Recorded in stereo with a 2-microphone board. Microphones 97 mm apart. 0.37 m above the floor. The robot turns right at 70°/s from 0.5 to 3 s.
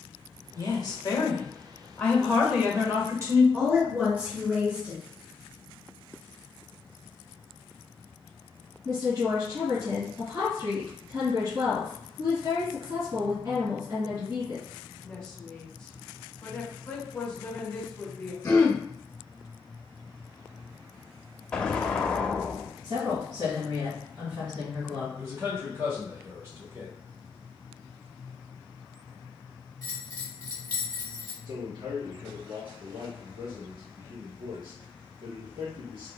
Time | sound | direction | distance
0.6 | a woman speaking | 60° left | 1.0 m
3.5 | a woman speaking | 20° right (ahead or behind) | 1.2 m
8.8 | a woman speaking | 45° right (ahead or behind) | 1.8 m
15.0 | a woman speaking | 10° left (ahead or behind) | 1.5 m
18.4 | throat clearing | 35° left (ahead or behind) | 1.0 m
21.5 | an explosion | 10° left (ahead or behind) | 0.6 m
22.8 | a woman speaking | 45° right (ahead or behind) | 1.8 m
25.2 | a man speaking | 40° right (ahead or behind) | 1.6 m
29.8 | a bell | 40° left (ahead or behind) | 1.0 m
31.4 | a man speaking | 65° right (ahead or behind) | 1.9 m